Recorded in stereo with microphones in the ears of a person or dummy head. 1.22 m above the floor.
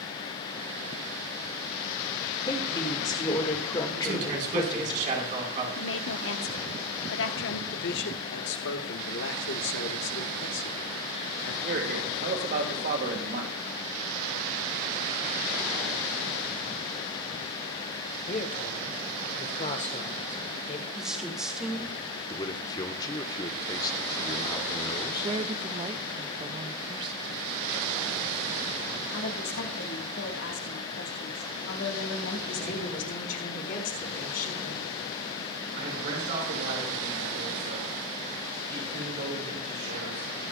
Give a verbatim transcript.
The order two turns swiftly as a shadow fell upon him. He made no answer, but after a the bishop had spoken, relaxed his silence and peace. Here, tell us about your father and your mother. Leopold, the crossroads, and he stood still. It would have killed you if you had placed it through your mouth and nose. Where did the light come from when you first out of his head when you felt asking questions. Although the monkey's anger was now turned against the big shadow. I branched off the wild thing. He couldn't go into the shadows.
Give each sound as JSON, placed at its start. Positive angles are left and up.
{"t": 2.5, "sound": "a woman speaking", "side_deg": 30, "distance_m": 1.6}
{"t": 4.0, "sound": "a man speaking", "side_deg": -45, "distance_m": 4.0}
{"t": 5.8, "sound": "a woman speaking", "side_deg": 60, "distance_m": 0.9}
{"t": 7.7, "sound": "a man speaking", "side_deg": 70, "distance_m": 1.3}
{"t": 11.6, "sound": "a man speaking", "side_deg": -50, "distance_m": 2.5}
{"t": 18.3, "sound": "a man speaking", "side_deg": 35, "distance_m": 1.1}
{"t": 20.9, "sound": "a woman speaking", "side_deg": 0, "distance_m": 2.0}
{"t": 22.3, "sound": "a man speaking", "side_deg": 20, "distance_m": 0.8}
{"t": 25.2, "sound": "a woman speaking", "side_deg": -25, "distance_m": 0.5}
{"t": 29.1, "sound": "a woman speaking", "side_deg": 55, "distance_m": 1.4}
{"t": 32.5, "sound": "a woman speaking", "side_deg": 55, "distance_m": 3.5}
{"t": 35.7, "sound": "a man speaking", "side_deg": -65, "distance_m": 5.0}